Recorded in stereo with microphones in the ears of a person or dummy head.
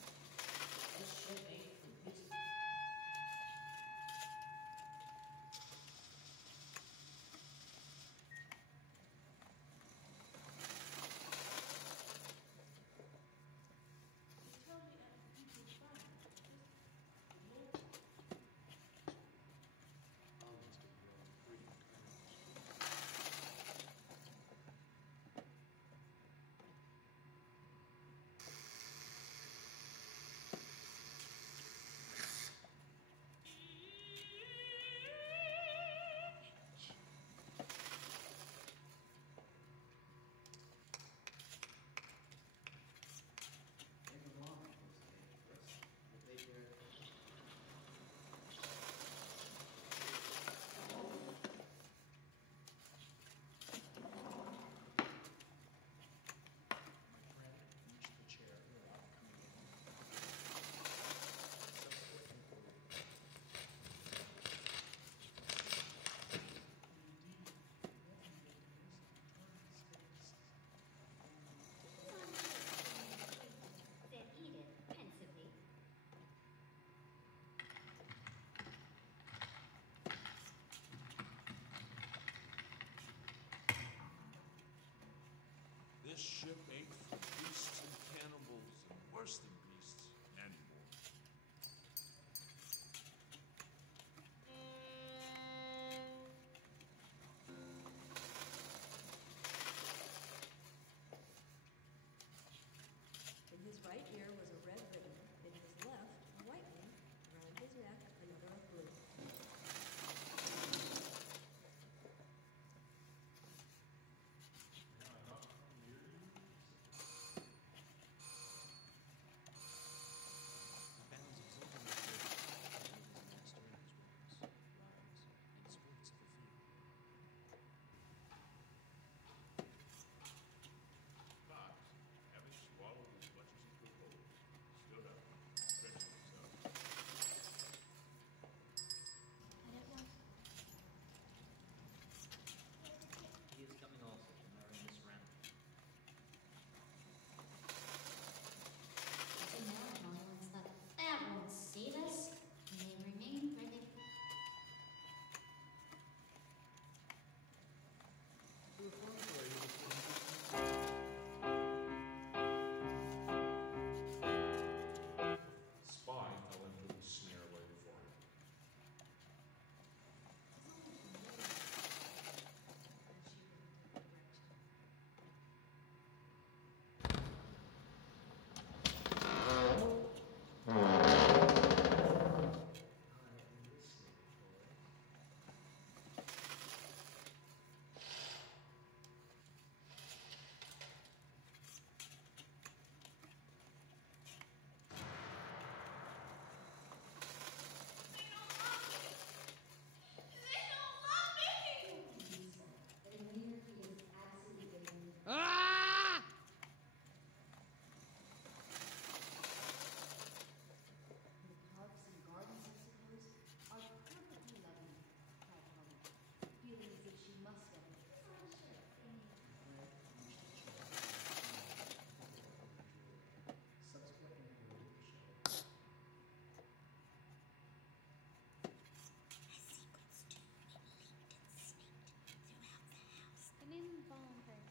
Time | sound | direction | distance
0.9 | a man speaking | 60° left (ahead or behind) | 8.5 m
2.3 | a trumpet | centre (ahead or behind) | 2.5 m
5.5 | a dropped coin | 45° left (ahead or behind) | 8 m
8.2 | a microwave | 70° left (ahead or behind) | 4 m
14.4 | a woman speaking | 65° left (ahead or behind) | 4 m
17.7 | dishes clattering | 65° left (ahead or behind) | 0.7 m
20.4 | a man speaking | 80° left | 3 m
22.8 | a clap | 70° left (ahead or behind) | 4 m
28.4 | a buzzer | 60° right (ahead or behind) | 0.8 m
33.5 | singing | 25° left (ahead or behind) | 1.5 m
36.4 | whispering | 50° right (ahead or behind) | 0.5 m
40.5 | a clap | 40° right (ahead or behind) | 1.0 m
44.0 | a man speaking | 75° left (ahead or behind) | 10 m
46.8 | a bird | 5° left (ahead or behind) | 1.8 m
50.5 | a drawer | 25° left (ahead or behind) | 0.5 m
57.1 | a man speaking | 80° left | 2 m
61.8 | scissors | 45° left (ahead or behind) | 1.3 m
66.9 | a man speaking | 50° left (ahead or behind) | 5 m
71.8 | a woman speaking | 5° left (ahead or behind) | 4 m
77.6 | typing on a keyboard | 15° left (ahead or behind) | 1.2 m
84.0 | a running tap | 65° left (ahead or behind) | 1.3 m
86.0 | a man speaking | 85° left | 0.9 m
91.6 | tapping | 10° left (ahead or behind) | 1.7 m
94.4 | a violin | 45° left (ahead or behind) | 8 m
97.5 | a guitar | 30° right (ahead or behind) | 4 m
103.5 | a woman speaking | 60° left (ahead or behind) | 2 m
109.2 | dripping | 85° right | 1.9 m
114.9 | a man speaking | 20° right (ahead or behind) | 3 m
116.9 | a doorbell | 30° right (ahead or behind) | 2 m
121.0 | a man speaking | 65° left (ahead or behind) | 1.4 m
127.9 | ticking | 90° left | 3.5 m
131.5 | a man speaking | 65° left (ahead or behind) | 2 m
135.6 | a bell | 85° right | 2.5 m
139.4 | a child speaking | 80° left | 1.1 m
143.5 | a man speaking | 10° right (ahead or behind) | 1.8 m
149.4 | a woman speaking | 45° left (ahead or behind) | 3.5 m
154.0 | a trumpet | 45° left (ahead or behind) | 4 m
158.8 | a man speaking | 65° left (ahead or behind) | 1.3 m
160.5 | a piano | 5° left (ahead or behind) | 0.7 m
165.5 | a man speaking | 25° right (ahead or behind) | 4 m
170.5 | a woman speaking | 80° left | 4.5 m
177.0 | a door slam | 60° left (ahead or behind) | 1.0 m
183.1 | a man speaking | 25° right (ahead or behind) | 2.5 m
187.9 | a rattle | 55° right (ahead or behind) | 2.5 m
194.9 | an explosion | 70° left (ahead or behind) | 8 m
198.1 | crying | 40° left (ahead or behind) | 3.5 m
201.8 | a woman speaking | 35° right (ahead or behind) | 5.5 m
205.3 | a scream | 15° right (ahead or behind) | 0.5 m
211.4 | a woman speaking | 35° right (ahead or behind) | 2.5 m
217.9 | a woman speaking | 90° left | 5.5 m
219.4 | a man speaking | 65° right (ahead or behind) | 2.5 m
225.4 | writing | 70° left (ahead or behind) | 0.5 m
229.5 | whispering | 25° left (ahead or behind) | 0.5 m
233.6 | a woman speaking | centre (ahead or behind) | 0.8 m